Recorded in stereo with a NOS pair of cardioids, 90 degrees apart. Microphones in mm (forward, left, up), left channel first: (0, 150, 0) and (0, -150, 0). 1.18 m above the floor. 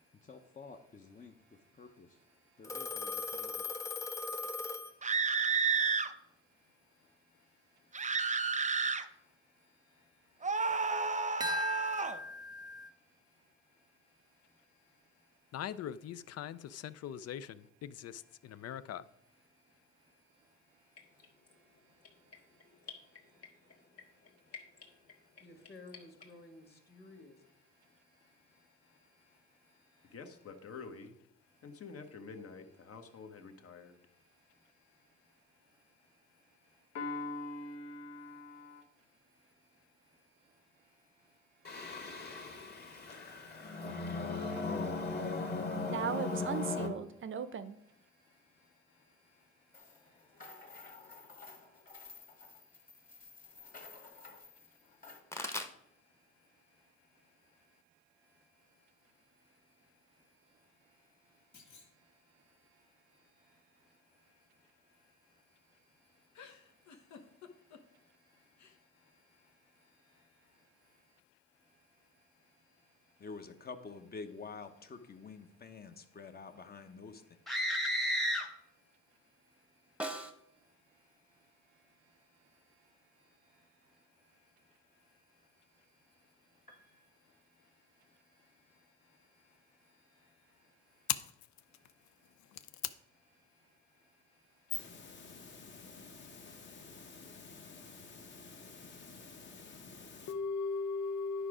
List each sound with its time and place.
0.1 s a man speaking: 25° left, 0.7 m
2.6 s a phone ringing: 10° left, 0.9 m
5.0 s a scream: 25° right, 0.9 m
11.4 s a chime: 15° right, 0.9 m
15.5 s a man speaking: 55° left, 0.5 m
21.0 s dripping: 50° left, 1.5 m
25.4 s a woman speaking: 35° left, 2 m
30.0 s a man speaking: 50° left, 1.2 m
37.0 s a piano: 60° left, 1.1 m
41.6 s singing: 30° left, 1.7 m
45.9 s a woman speaking: 40° right, 0.7 m
49.7 s a rattle: 30° left, 1.8 m
55.3 s a pop: 10° left, 0.9 m
61.5 s a clunk: 70° left, 2.5 m
66.3 s a giggle: 70° left, 1.1 m
73.2 s a man speaking: 30° left, 1.0 m
77.5 s a scream: straight ahead, 1.1 m
80.0 s a snare drum: 5° right, 1.0 m
86.7 s a piano: 25° left, 1.5 m
91.1 s scissors: 70° left, 0.5 m
94.7 s a hiss: 40° left, 1.2 m
100.3 s a bell: 65° left, 0.6 m